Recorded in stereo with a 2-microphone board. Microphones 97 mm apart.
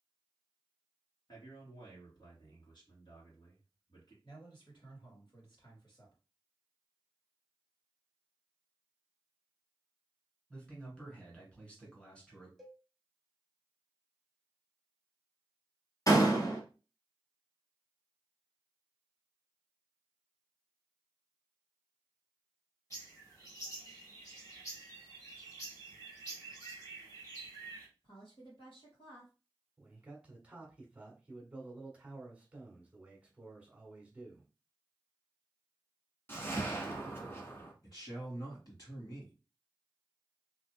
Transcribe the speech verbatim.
"Have your own way," replied the Englishman doggedly. "But get Now let us return home, for it is time for supper." Lifting up her head, I placed the glass to her. Polish with a brush or cloth. When he got to the top, he thought he would build a little tower of stones, the way explorers always do. "It shall not deter me."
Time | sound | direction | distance
1.3 | a man speaking | 55° left (ahead or behind) | 2.5 m
4.2 | a man speaking | 60° left (ahead or behind) | 2.5 m
10.5 | a man speaking | 10° left (ahead or behind) | 1.8 m
12.6 | a cowbell | 5° left (ahead or behind) | 1.1 m
16.1 | a door slam | 40° left (ahead or behind) | 1.3 m
22.9 | a bird | 40° left (ahead or behind) | 1.7 m
28.0 | a woman speaking | 65° left (ahead or behind) | 2.5 m
29.8 | a man speaking | 15° right (ahead or behind) | 1.2 m
36.3 | a whoosh | 25° left (ahead or behind) | 1.1 m
37.8 | a man speaking | 45° left (ahead or behind) | 2 m